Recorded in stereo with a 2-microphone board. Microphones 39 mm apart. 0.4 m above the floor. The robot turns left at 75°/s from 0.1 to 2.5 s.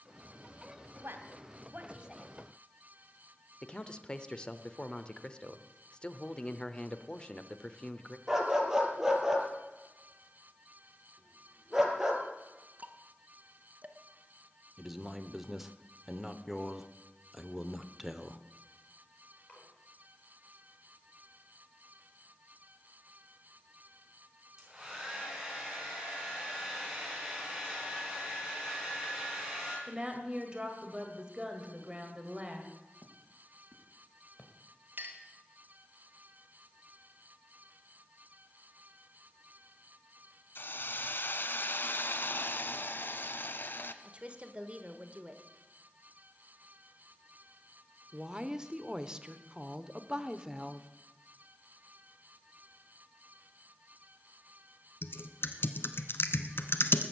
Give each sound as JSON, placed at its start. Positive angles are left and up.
{"t": 1.0, "sound": "a woman speaking", "side_deg": -65, "distance_m": 2.0}
{"t": 3.6, "sound": "a man speaking", "side_deg": 20, "distance_m": 0.8}
{"t": 8.3, "sound": "a dog barking", "side_deg": -10, "distance_m": 2.5}
{"t": 12.8, "sound": "ticking", "side_deg": -40, "distance_m": 0.9}
{"t": 14.8, "sound": "a man speaking", "side_deg": -10, "distance_m": 0.8}
{"t": 19.5, "sound": "a splash", "side_deg": 40, "distance_m": 5.0}
{"t": 24.6, "sound": "a hair dryer", "side_deg": -15, "distance_m": 4.0}
{"t": 29.9, "sound": "a woman speaking", "side_deg": -20, "distance_m": 2.0}
{"t": 33.0, "sound": "footsteps", "side_deg": 55, "distance_m": 3.5}
{"t": 35.0, "sound": "a clink", "side_deg": -60, "distance_m": 2.0}
{"t": 40.5, "sound": "a hiss", "side_deg": 65, "distance_m": 0.8}
{"t": 44.0, "sound": "a woman speaking", "side_deg": -35, "distance_m": 1.3}
{"t": 48.1, "sound": "a woman speaking", "side_deg": -20, "distance_m": 0.9}
{"t": 55.0, "sound": "typing on a keyboard", "side_deg": 75, "distance_m": 1.0}